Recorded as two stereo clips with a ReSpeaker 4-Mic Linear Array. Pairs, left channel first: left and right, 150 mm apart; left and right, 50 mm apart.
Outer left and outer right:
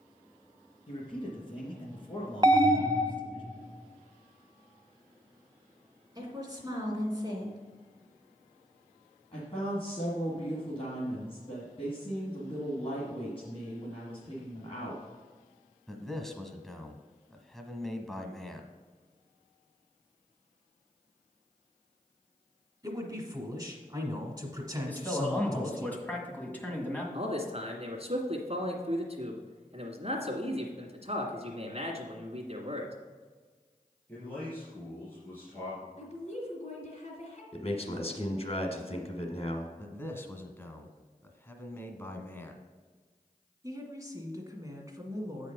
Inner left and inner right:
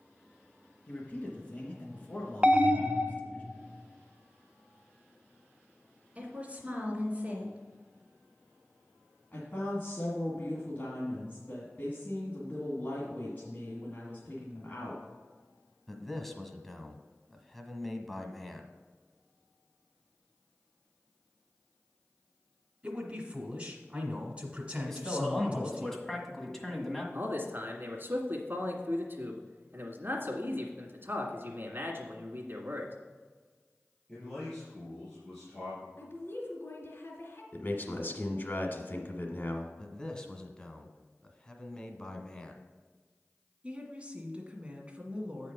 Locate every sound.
0.9 s a man speaking: 35° left (ahead or behind), 3 m
2.4 s an alarm: 25° right (ahead or behind), 0.7 m
6.2 s a woman speaking: 25° right (ahead or behind), 2.5 m
9.3 s a woman speaking: 40° left (ahead or behind), 2.0 m
15.9 s a man speaking: 5° left (ahead or behind), 1.1 m
22.8 s a man speaking: 25° right (ahead or behind), 1.0 m
24.9 s a man speaking: 10° left (ahead or behind), 1.8 m
27.1 s a man speaking: 45° right (ahead or behind), 1.8 m
34.1 s a man speaking: 15° left (ahead or behind), 3 m
36.0 s a woman speaking: 55° left (ahead or behind), 3 m
37.5 s a man speaking: 45° left (ahead or behind), 1.4 m
39.8 s a man speaking: 20° left (ahead or behind), 1.4 m
43.6 s a woman speaking: 20° right (ahead or behind), 1.6 m